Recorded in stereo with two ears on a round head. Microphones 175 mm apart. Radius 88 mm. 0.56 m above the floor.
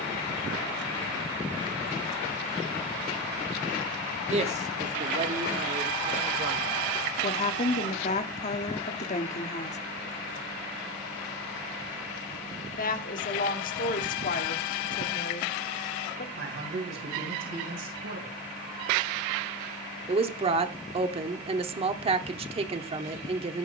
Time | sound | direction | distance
4.3 | a man speaking | 30° right (ahead or behind) | 0.9 m
7.2 | a woman speaking | 35° left (ahead or behind) | 0.9 m
12.8 | a woman speaking | 45° left (ahead or behind) | 1.3 m
16.4 | a man speaking | 75° right (ahead or behind) | 3 m
20.1 | a woman speaking | 30° right (ahead or behind) | 1.1 m